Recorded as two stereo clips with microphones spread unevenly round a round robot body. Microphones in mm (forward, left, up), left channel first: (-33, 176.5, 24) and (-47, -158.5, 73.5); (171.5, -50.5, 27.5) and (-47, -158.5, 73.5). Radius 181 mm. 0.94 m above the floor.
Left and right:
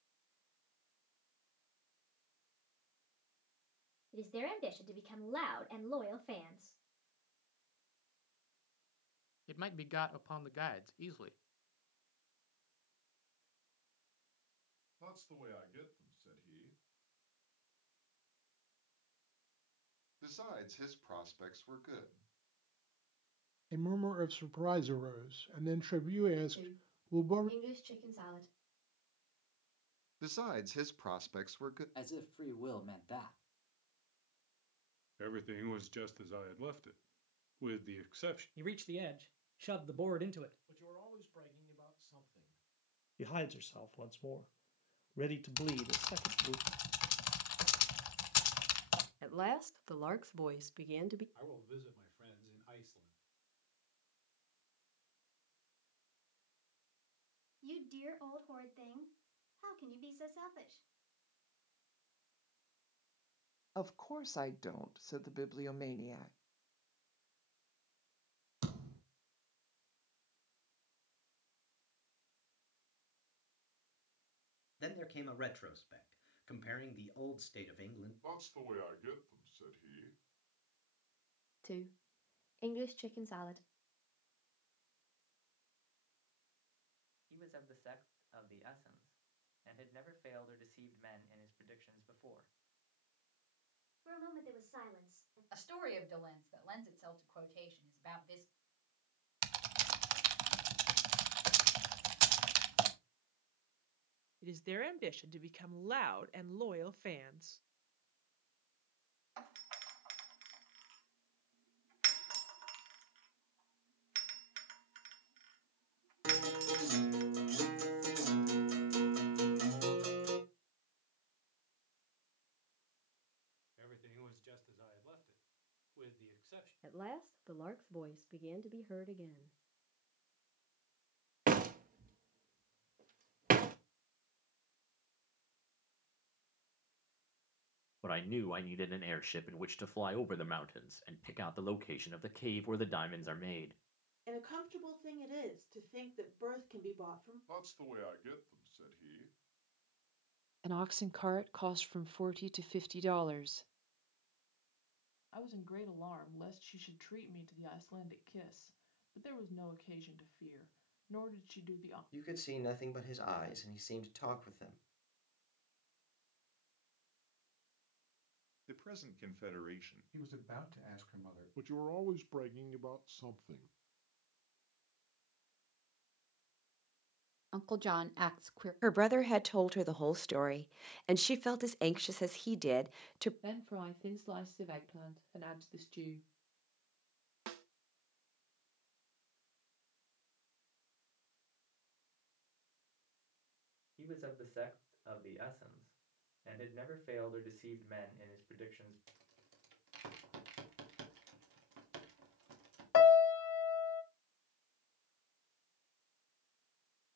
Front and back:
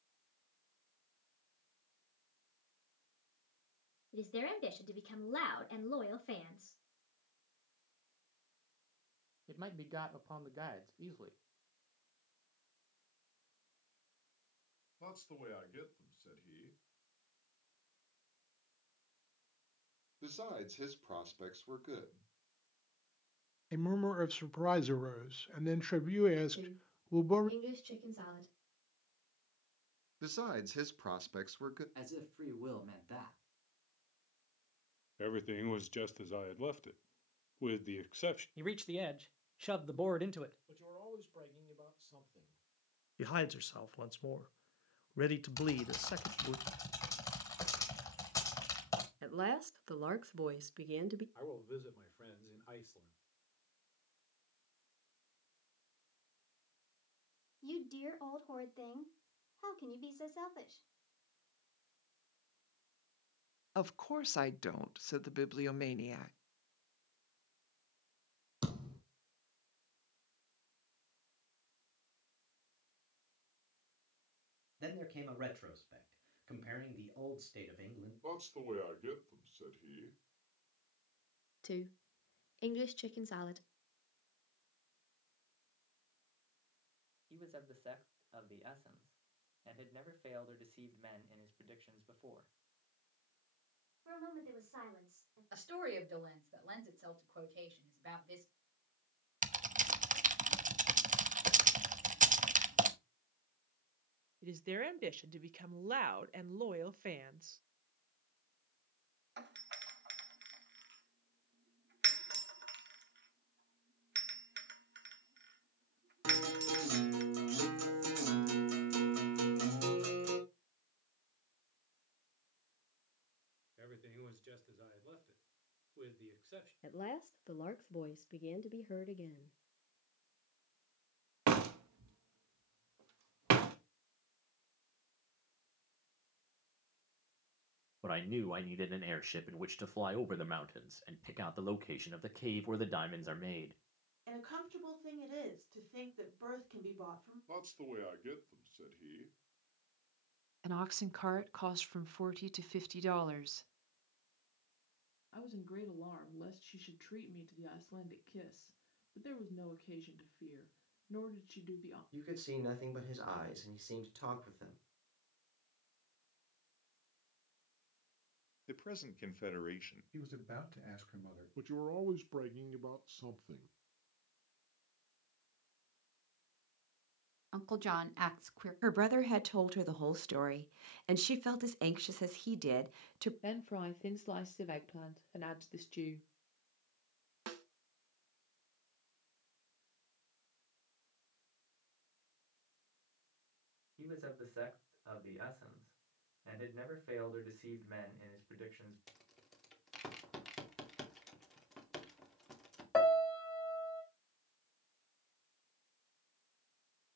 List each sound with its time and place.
4.1 s a woman speaking: straight ahead, 1.9 m
9.5 s a man speaking: 125° left, 0.6 m
15.0 s a man speaking: 25° right, 3 m
20.2 s a man speaking: 90° right, 3 m
23.7 s a man speaking: 20° right, 0.7 m
26.5 s a woman speaking: 130° right, 5.5 m
30.2 s a man speaking: 130° right, 0.9 m
31.9 s a man speaking: 160° left, 1.9 m
35.2 s a man speaking: 30° right, 1.1 m
38.6 s a man speaking: 50° right, 0.9 m
40.7 s a man speaking: 85° right, 4.5 m
43.2 s a man speaking: 25° left, 0.6 m
45.6 s typing on a keyboard: 115° left, 0.8 m
49.2 s a woman speaking: 125° right, 1.0 m
51.4 s a man speaking: 55° right, 3.5 m
57.6 s a woman speaking: 45° right, 3.5 m
63.8 s a woman speaking: 10° left, 0.6 m
68.6 s a thud: 85° right, 3.5 m
74.8 s a man speaking: 145° left, 2.0 m
78.2 s a man speaking: 90° right, 4 m
81.6 s a woman speaking: 10° left, 1.1 m
87.3 s a man speaking: 85° right, 3 m
94.0 s a woman speaking: 145° right, 4 m
95.5 s a woman speaking: 115° right, 5.5 m
99.4 s typing on a keyboard: 90° right, 1.1 m
104.4 s a woman speaking: 135° right, 0.5 m
109.4 s a doorbell: 105° right, 1.2 m
116.2 s a guitar: 145° right, 3.5 m
123.8 s a man speaking: 110° right, 3.5 m
126.8 s a woman speaking: straight ahead, 0.7 m
131.5 s a door slam: 160° right, 1.0 m
138.0 s a man speaking: 120° left, 0.9 m
144.3 s a woman speaking: 160° right, 3.5 m
147.5 s a man speaking: 95° right, 2 m
150.6 s a woman speaking: 170° right, 0.6 m
155.3 s a woman speaking: 75° left, 1.0 m
162.1 s a man speaking: 150° left, 2 m
168.7 s a man speaking: 30° right, 1.2 m
170.1 s a man speaking: 110° right, 6 m
171.6 s a man speaking: 125° right, 0.6 m
177.5 s a woman speaking: 170° right, 0.9 m
178.8 s a woman speaking: 175° left, 0.5 m
183.4 s a woman speaking: 15° right, 1.1 m
187.5 s a snare drum: 135° right, 0.9 m
194.0 s a man speaking: 155° right, 3.5 m
199.1 s a rattle: 60° right, 3 m
202.9 s a piano: 110° left, 1.2 m